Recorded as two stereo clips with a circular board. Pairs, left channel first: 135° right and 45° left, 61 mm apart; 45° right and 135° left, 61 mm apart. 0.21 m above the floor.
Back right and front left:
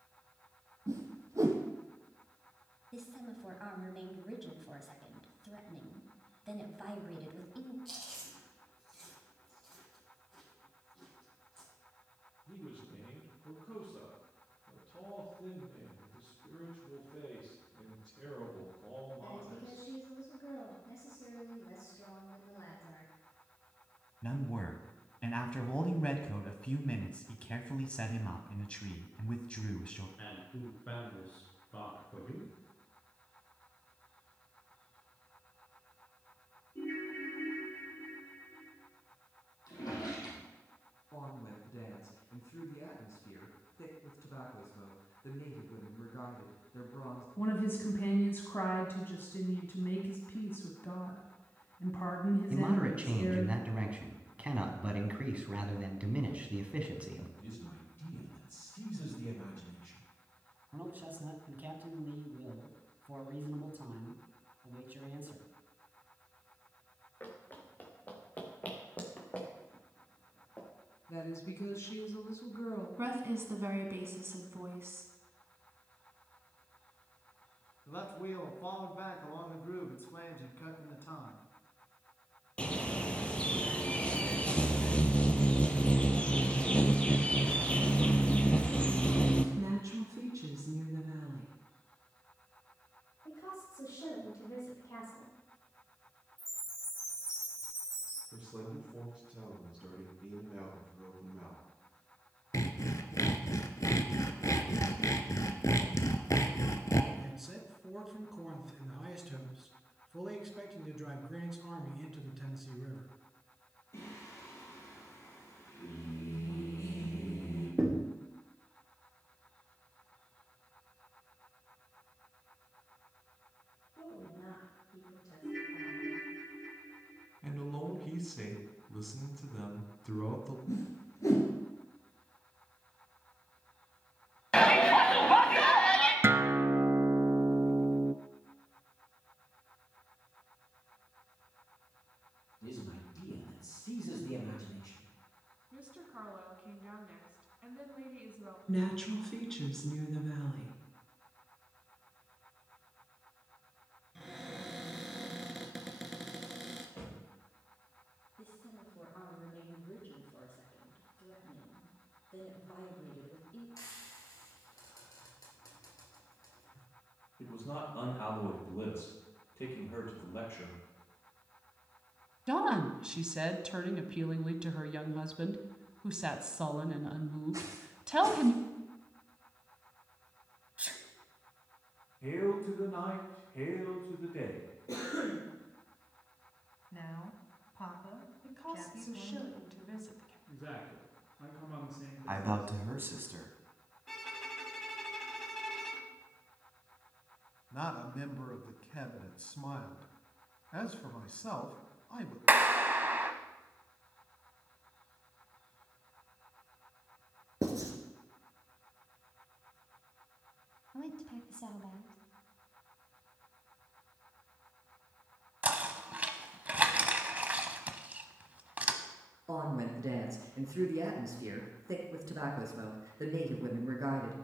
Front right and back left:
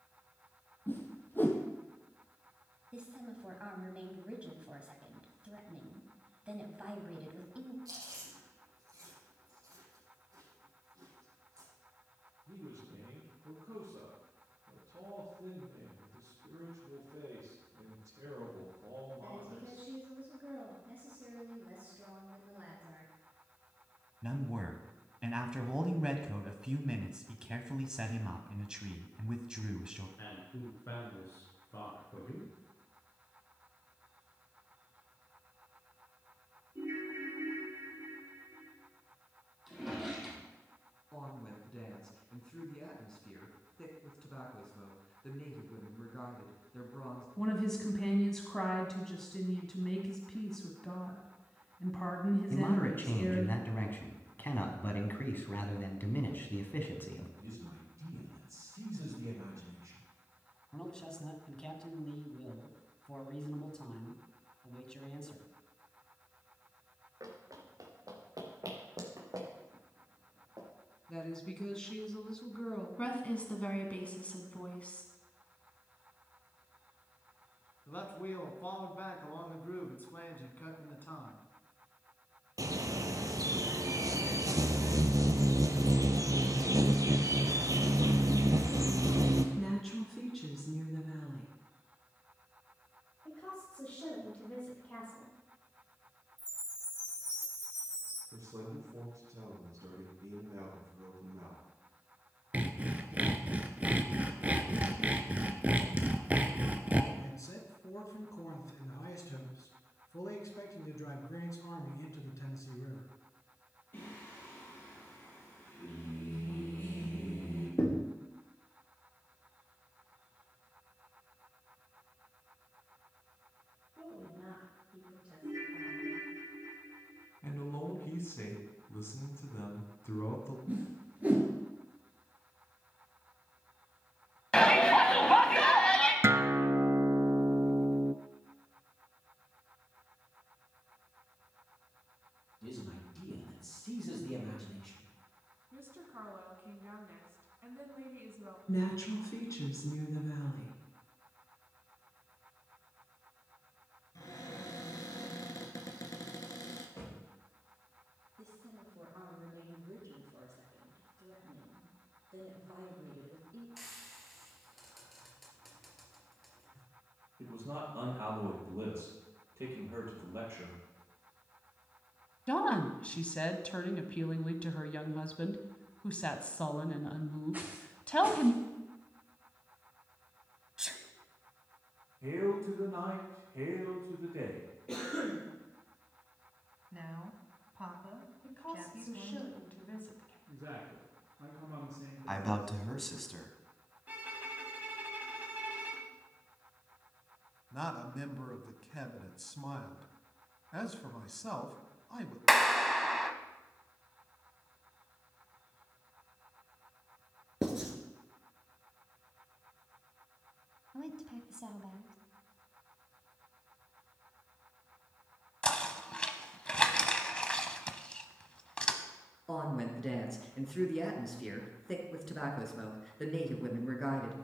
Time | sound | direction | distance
0.9 | a whoosh | 10° left | 1.8 m
2.9 | a woman speaking | 125° left | 1.6 m
7.8 | chewing | 140° left | 4.5 m
12.5 | a man speaking | 145° left | 4 m
19.2 | a woman speaking | 165° right | 3 m
24.2 | a man speaking | 170° right | 1.0 m
30.2 | a man speaking | 75° right | 3 m
36.8 | a ringtone | 175° left | 4 m
39.7 | a drawer | 135° right | 4 m
41.1 | a woman speaking | 120° right | 2.5 m
47.4 | a woman speaking | 120° right | 1.4 m
52.5 | a man speaking | 10° right | 1.7 m
57.4 | a man speaking | 170° left | 6.5 m
60.7 | a man speaking | 25° left | 1.7 m
67.2 | running footsteps | 165° left | 3 m
71.1 | a woman speaking | 120° right | 1.9 m
73.0 | a woman speaking | 15° left | 1.9 m
77.9 | a man speaking | 95° right | 2 m
82.6 | a bird | 155° left | 1.0 m
89.5 | a woman speaking | 40° left | 2 m
93.2 | a woman speaking | 110° right | 7 m
96.4 | a chime | 165° right | 6 m
98.3 | a man speaking | 130° left | 4 m
102.5 | sawing | 160° right | 0.9 m
107.2 | a man speaking | 40° right | 2.5 m
113.9 | singing | 100° right | 5.5 m
117.8 | a thud | 15° right | 2.5 m
124.0 | a woman speaking | 145° right | 6 m
125.4 | a ringtone | 140° left | 5 m
127.4 | a man speaking | 45° right | 2 m
130.7 | a whoosh | 160° right | 2.5 m
134.5 | a shout | 90° right | 1.2 m
136.2 | a guitar | 95° left | 0.5 m
142.6 | a man speaking | 130° right | 7 m
145.7 | a woman speaking | 105° left | 1.9 m
148.7 | a woman speaking | 55° right | 3.5 m
154.2 | a cupboard door | 40° right | 1.6 m
157.0 | a thud | 85° right | 6 m
158.4 | a woman speaking | 165° left | 6 m
163.8 | frying | 135° right | 3 m
167.4 | a man speaking | straight behind | 5.5 m
172.5 | a woman speaking | 10° right | 1.0 m
177.5 | footsteps | 70° left | 2.5 m
180.8 | a sneeze | 70° left | 1.0 m
182.2 | a man speaking | 170° left | 4.5 m
184.9 | a cough | 120° right | 6.5 m
186.9 | a woman speaking | 170° right | 1.5 m
188.4 | a woman speaking | 40° right | 1.7 m
190.5 | a woman speaking | 125° left | 2 m
192.3 | a man speaking | 40° left | 1.3 m
194.1 | a violin | 140° left | 1.4 m
197.7 | a man speaking | 125° right | 1.0 m
202.5 | a clap | 45° left | 0.9 m
207.6 | writing | 55° left | 2.5 m
210.9 | a woman speaking | 170° right | 1.1 m
215.6 | knocking | 10° left | 0.9 m
219.5 | a woman speaking | 40° left | 3 m